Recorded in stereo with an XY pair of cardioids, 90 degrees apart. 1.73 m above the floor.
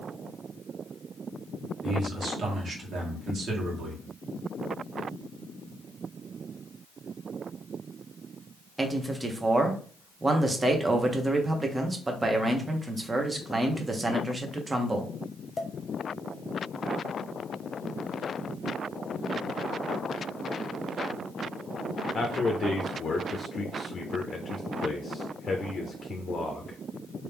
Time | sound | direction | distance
1.8 | a man speaking | 60° right | 1.8 m
8.8 | a man speaking | 25° right | 1.1 m
15.6 | a pop | 35° left | 0.9 m
22.1 | a man speaking | 45° left | 0.6 m